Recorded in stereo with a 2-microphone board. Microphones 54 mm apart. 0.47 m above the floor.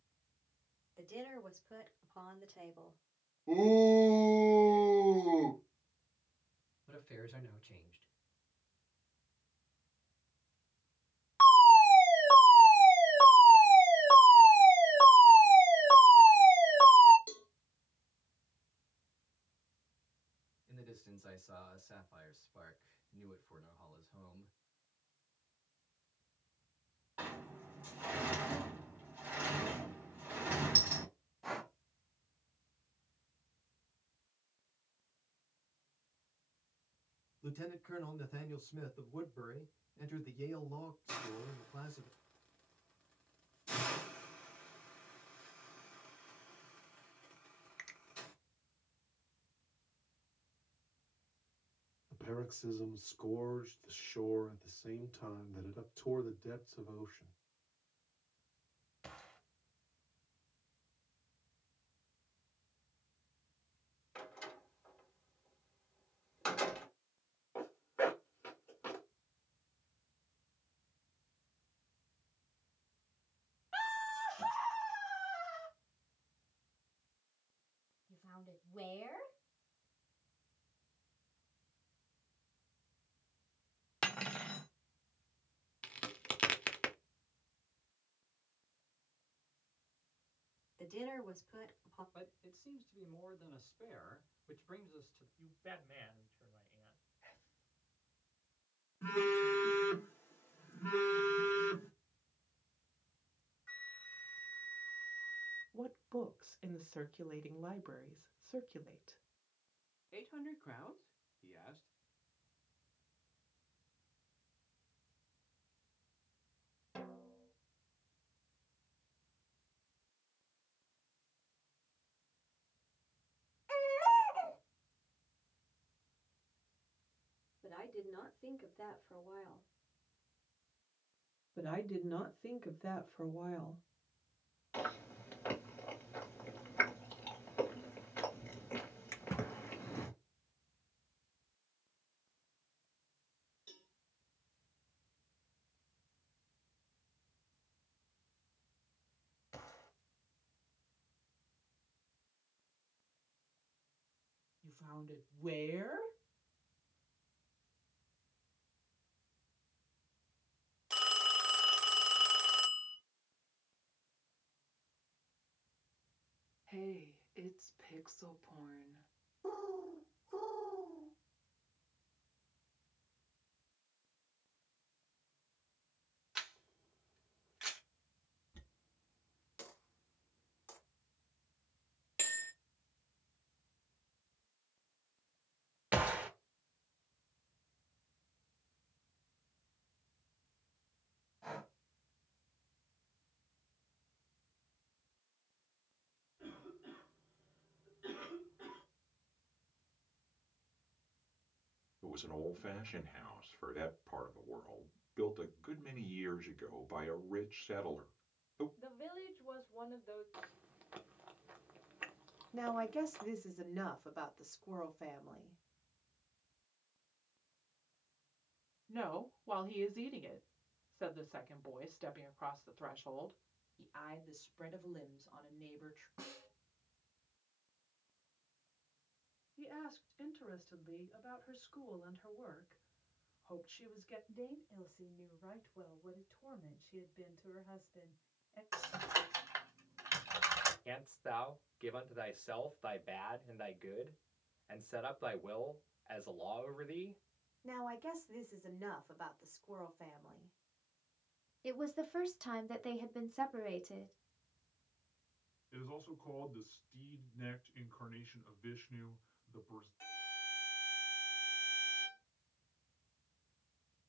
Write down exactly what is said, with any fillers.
The dinner was put upon the table. Ooh! But affairs are now changed. In the distance I saw a sapphire spark, knew it for Norhala's home. Lieutenant Colonel Nathaniel Smith of Woodbury entered the Yale Law School in the class of... The paroxysm scourged the shore at the same time that it uptore the depths of ocean. You found it where? The dinner was put upon... But it seems to be more than a spare, which brings us to... You bad man, returned my aunt. What books in the circulating libraries circulate? Eight hundred crowns? He asked. But I did not think of that for a while. But I did not think of that for a while. You found it where? Hey, it's pixel porn. It was an old-fashioned house for that part of the world, built a good many years ago by a rich settler. Oh. The village was one of those... Now I guess this is enough about the squirrel family. No, while he is eating it, said the second boy, stepping across the threshold. He eyed the spread of limbs on a neighbor tree. He asked interestedly about her school and her work. Hoped she was getting... Dame Ilse knew right well what a torment she had been to her husband. And... Canst thou give unto thyself thy bad and thy good, and set up thy will as a law over thee? Now I guess this is enough about the squirrel family. It was the first time that they had been separated. It is also called the steed-necked incarnation of Vishnu, the birth...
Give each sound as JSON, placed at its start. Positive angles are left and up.
{"t": 1.0, "sound": "a woman speaking", "side_deg": -50, "distance_m": 1.5}
{"t": 3.5, "sound": "a shout", "side_deg": -15, "distance_m": 1.1}
{"t": 6.9, "sound": "a man speaking", "side_deg": 20, "distance_m": 2.0}
{"t": 11.4, "sound": "a fire alarm", "side_deg": 40, "distance_m": 2.0}
{"t": 17.3, "sound": "a cowbell", "side_deg": 35, "distance_m": 0.6}
{"t": 20.7, "sound": "a man speaking", "side_deg": -10, "distance_m": 1.7}
{"t": 27.2, "sound": "a sliding door", "side_deg": -35, "distance_m": 1.6}
{"t": 31.4, "sound": "breathing", "side_deg": 5, "distance_m": 0.6}
{"t": 37.4, "sound": "a man speaking", "side_deg": 40, "distance_m": 1.9}
{"t": 41.1, "sound": "a hiss", "side_deg": 20, "distance_m": 1.0}
{"t": 47.8, "sound": "a finger snap", "side_deg": 10, "distance_m": 0.6}
{"t": 52.1, "sound": "a man speaking", "side_deg": 30, "distance_m": 1.7}
{"t": 59.0, "sound": "a gunshot", "side_deg": 15, "distance_m": 0.5}
{"t": 64.2, "sound": "a door slam", "side_deg": 15, "distance_m": 1.4}
{"t": 67.5, "sound": "a zipper", "side_deg": 40, "distance_m": 1.6}
{"t": 73.7, "sound": "laughter", "side_deg": 5, "distance_m": 1.3}
{"t": 78.1, "sound": "a woman speaking", "side_deg": 20, "distance_m": 1.9}
{"t": 84.0, "sound": "cutlery clinking", "side_deg": 15, "distance_m": 0.5}
{"t": 85.8, "sound": "a crack", "side_deg": 25, "distance_m": 0.5}
{"t": 90.8, "sound": "a woman speaking", "side_deg": 25, "distance_m": 2.0}
{"t": 92.1, "sound": "a man speaking", "side_deg": 25, "distance_m": 2.0}
{"t": 95.4, "sound": "a man speaking", "side_deg": -35, "distance_m": 1.2}
{"t": 97.2, "sound": "whispering", "side_deg": 45, "distance_m": 1.5}
{"t": 99.0, "sound": "a phone buzzing", "side_deg": 45, "distance_m": 1.1}
{"t": 103.7, "sound": "a flute", "side_deg": 25, "distance_m": 0.5}
{"t": 105.7, "sound": "a woman speaking", "side_deg": -20, "distance_m": 0.7}
{"t": 110.1, "sound": "a man speaking", "side_deg": 25, "distance_m": 0.8}
{"t": 117.0, "sound": "a snare drum", "side_deg": 10, "distance_m": 1.7}
{"t": 123.7, "sound": "a baby crying", "side_deg": 30, "distance_m": 1.2}
{"t": 127.6, "sound": "a woman speaking", "side_deg": 20, "distance_m": 1.3}
{"t": 131.6, "sound": "a woman speaking", "side_deg": 20, "distance_m": 0.7}
{"t": 134.7, "sound": "chewing", "side_deg": 40, "distance_m": 1.7}
{"t": 139.1, "sound": "a splash", "side_deg": 70, "distance_m": 1.2}
{"t": 143.7, "sound": "a cowbell", "side_deg": 25, "distance_m": 1.7}
{"t": 149.5, "sound": "a gunshot", "side_deg": 80, "distance_m": 0.5}
{"t": 154.6, "sound": "a woman speaking", "side_deg": -55, "distance_m": 1.2}
{"t": 160.9, "sound": "a phone ringing", "side_deg": -10, "distance_m": 0.6}
{"t": 166.7, "sound": "a woman speaking", "side_deg": -20, "distance_m": 1.0}
{"t": 169.4, "sound": "a bird", "side_deg": 15, "distance_m": 1.9}
{"t": 176.3, "sound": "a camera shutter", "side_deg": -10, "distance_m": 1.1}
{"t": 178.5, "sound": "a dropped coin", "side_deg": 35, "distance_m": 1.1}
{"t": 182.2, "sound": "a bell", "side_deg": 50, "distance_m": 0.6}
{"t": 185.9, "sound": "a gunshot", "side_deg": -30, "distance_m": 0.9}
{"t": 191.4, "sound": "breathing", "side_deg": 5, "distance_m": 0.7}
{"t": 196.4, "sound": "a cough", "side_deg": -35, "distance_m": 1.5}
{"t": 202.0, "sound": "a man speaking", "side_deg": -15, "distance_m": 0.9}
{"t": 208.8, "sound": "a woman speaking", "side_deg": 45, "distance_m": 1.7}
{"t": 210.3, "sound": "chewing", "side_deg": -30, "distance_m": 0.6}
{"t": 212.5, "sound": "a woman speaking", "side_deg": -5, "distance_m": 0.8}
{"t": 218.9, "sound": "a woman speaking", "side_deg": -25, "distance_m": 1.0}
{"t": 223.8, "sound": "a woman speaking", "side_deg": 5, "distance_m": 1.3}
{"t": 226.2, "sound": "a snare drum", "side_deg": -60, "distance_m": 1.5}
{"t": 229.6, "sound": "a woman speaking", "side_deg": 25, "distance_m": 1.4}
{"t": 234.3, "sound": "a woman speaking", "side_deg": 35, "distance_m": 1.8}
{"t": 238.7, "sound": "typing on a keyboard", "side_deg": -70, "distance_m": 0.6}
{"t": 240.8, "sound": "a man speaking", "side_deg": -25, "distance_m": 0.7}
{"t": 247.6, "sound": "a woman speaking", "side_deg": -40, "distance_m": 1.1}
{"t": 251.6, "sound": "a woman speaking", "side_deg": -15, "distance_m": 0.8}
{"t": 255.7, "sound": "a man speaking", "side_deg": 30, "distance_m": 1.9}
{"t": 260.0, "sound": "a violin", "side_deg": 55, "distance_m": 0.9}